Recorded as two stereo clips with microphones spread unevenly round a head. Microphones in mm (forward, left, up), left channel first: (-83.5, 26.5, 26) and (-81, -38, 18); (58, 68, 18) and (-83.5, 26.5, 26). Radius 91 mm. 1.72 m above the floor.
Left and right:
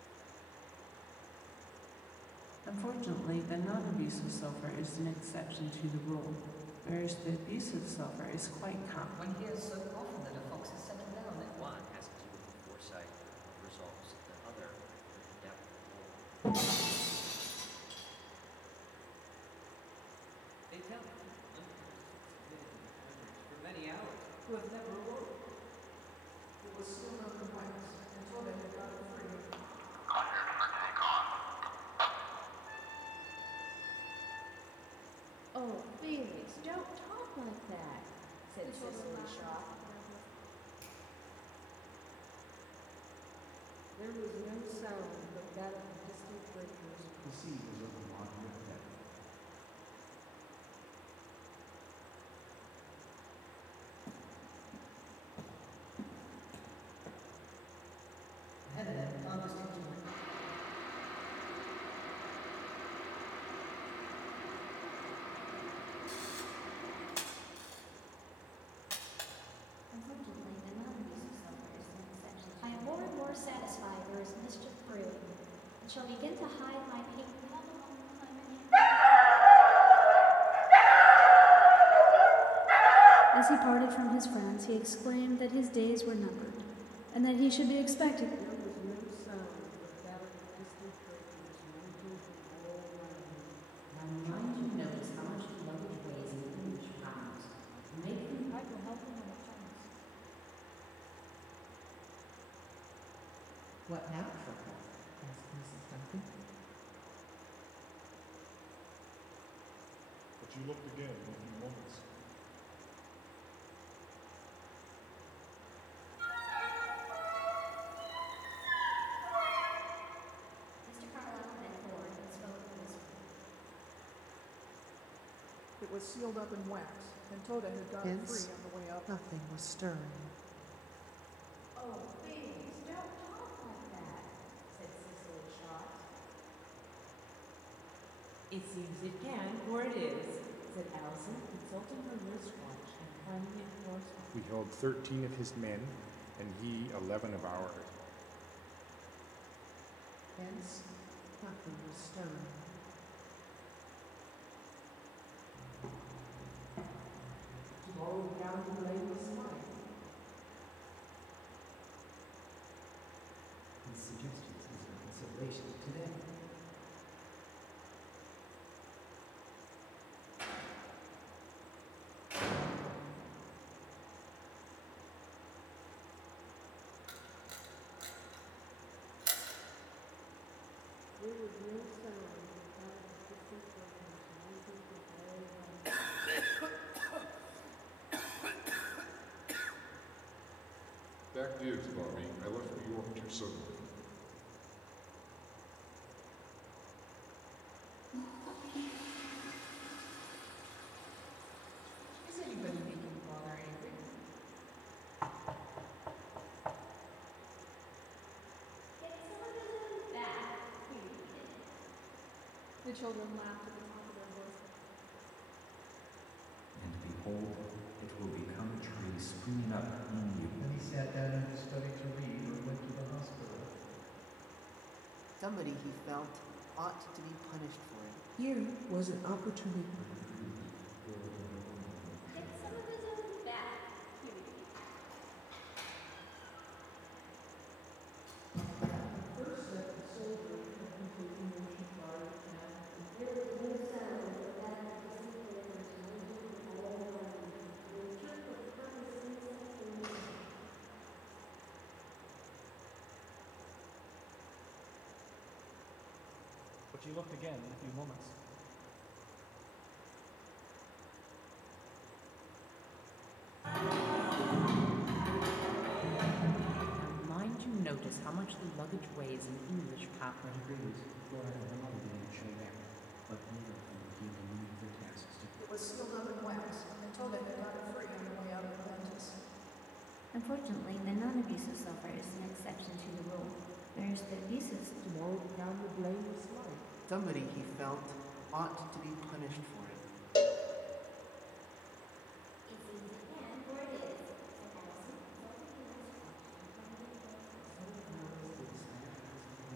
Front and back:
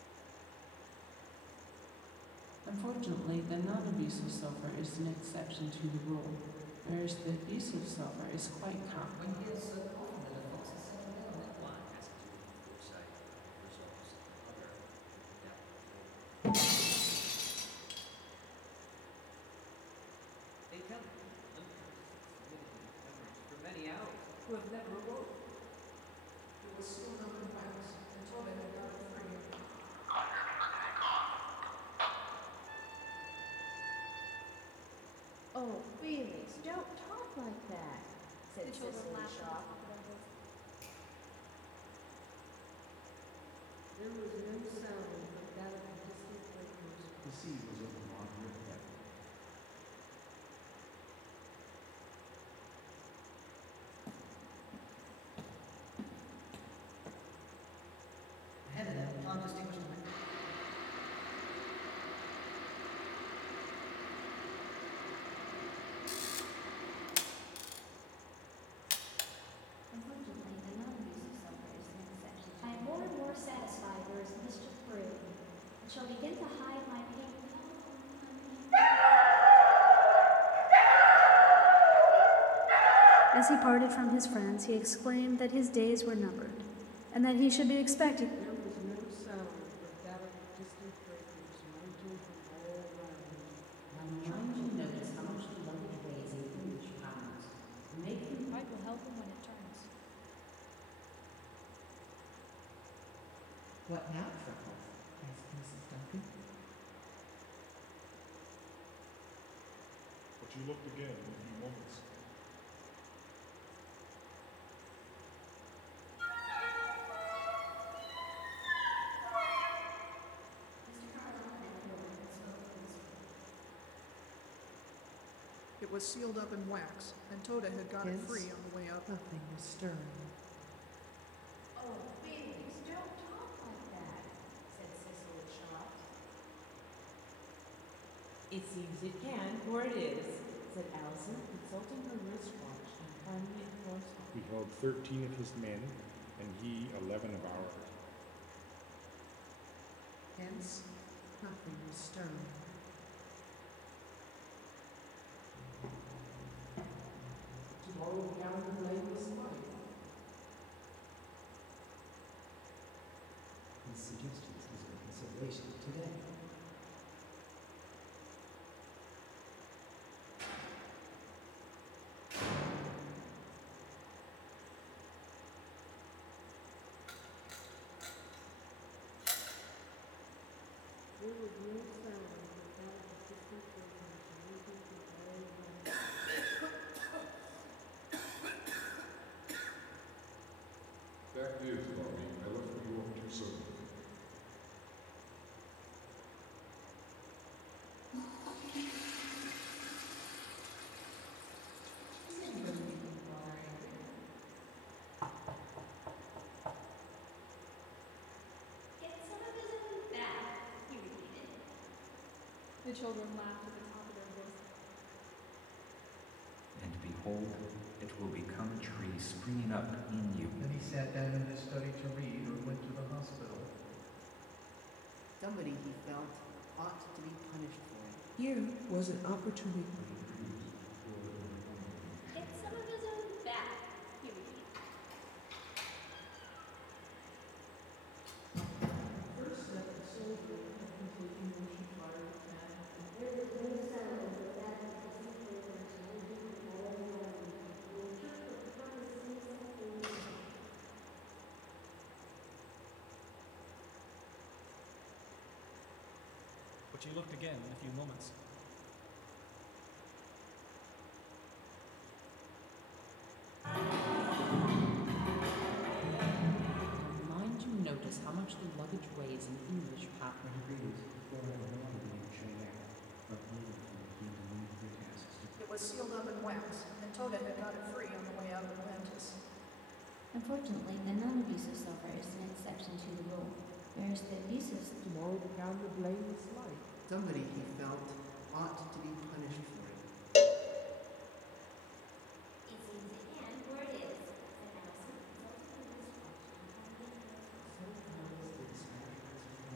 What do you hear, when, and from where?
2.6 s a woman speaking: 140° left, 1.8 m
9.2 s a man speaking: 165° right, 5.5 m
11.5 s a man speaking: 160° right, 1.9 m
16.4 s breaking glass: 40° left, 1.7 m
20.7 s a man speaking: 60° right, 1.7 m
26.6 s a woman speaking: 30° right, 7 m
29.5 s a man speaking: 115° right, 1.6 m
32.7 s a trumpet: 130° right, 3 m
35.5 s a woman speaking: 60° right, 0.9 m
38.6 s a woman speaking: 60° left, 1.2 m
40.8 s a finger snap: 55° right, 3.5 m
44.0 s a woman speaking: 130° right, 2 m
47.2 s a man speaking: 70° right, 1.2 m
54.1 s footsteps: 80° left, 3 m; by 57.2 s 125° left, 3.5 m
58.6 s a man speaking: 40° left, 5 m
60.0 s boiling: 20° right, 3.5 m
66.1 s a camera shutter: 30° left, 0.9 m
69.9 s a woman speaking: 65° right, 2.5 m
72.6 s a woman speaking: 95° right, 1.9 m
77.3 s a woman speaking: 155° right, 6.5 m
78.7 s a dog barking: 170° right, 1.9 m
83.3 s a woman speaking: 90° left, 0.9 m
88.4 s a woman speaking: 105° left, 1.8 m
93.9 s a woman speaking: 60° right, 4.5 m
98.5 s a woman speaking: 40° left, 0.7 m
103.9 s a woman speaking: 10° right, 0.9 m
110.4 s a man speaking: 45° right, 1.1 m
116.2 s a violin: 70° right, 2.5 m
120.9 s a woman speaking: 145° right, 6 m
125.8 s a woman speaking: 15° right, 0.5 m
128.0 s a woman speaking: 120° right, 0.6 m
131.8 s a woman speaking: straight ahead, 4.5 m
138.5 s a woman speaking: 50° right, 1.5 m
144.3 s a man speaking: 120° right, 0.6 m
150.4 s a woman speaking: 25° right, 1.1 m
155.5 s footsteps: 50° right, 2.5 m; by 157.7 s 15° right, 3 m
157.8 s a woman speaking: 35° right, 5 m
163.8 s a man speaking: 150° left, 3.5 m
170.4 s a door slam: 145° right, 7 m
177.1 s a camera shutter: 75° right, 1.2 m
181.2 s a woman speaking: 25° right, 0.8 m
185.8 s a cough: 155° right, 1.4 m
191.3 s a man speaking: 170° right, 2 m
198.1 s a toilet flushing: 35° left, 1.2 m
202.2 s a woman speaking: 150° right, 5 m
205.2 s knocking: 165° right, 0.7 m
209.0 s a woman speaking: 40° left, 3.5 m
212.8 s a woman speaking: 45° right, 1.0 m
216.8 s a man speaking: 95° left, 2.5 m
220.6 s a man speaking: 120° left, 4 m
225.4 s a man speaking: 115° right, 1.0 m
228.4 s a woman speaking: 45° right, 0.7 m
229.9 s a man speaking: 15° left, 5.5 m
232.3 s a woman speaking: 70° left, 3 m
234.7 s a squeak: 30° left, 4 m
239.1 s a woman speaking: 10° right, 5.5 m
243.1 s a woman speaking: 80° right, 4 m
250.0 s chewing: 40° left, 4.5 m
256.9 s a man speaking: 10° left, 0.7 m
263.6 s singing: 85° right, 6 m
266.9 s a woman speaking: 150° left, 1.2 m
270.4 s a man speaking: 120° right, 2 m
275.6 s a woman speaking: 90° left, 5 m
280.3 s a woman speaking: 145° left, 2 m
285.0 s a woman speaking: 65° right, 0.6 m
287.1 s a man speaking: 150° right, 1.4 m
290.4 s a cowbell: 65° left, 0.6 m
292.7 s a woman speaking: 35° right, 3.5 m
297.6 s a man speaking: 35° right, 6 m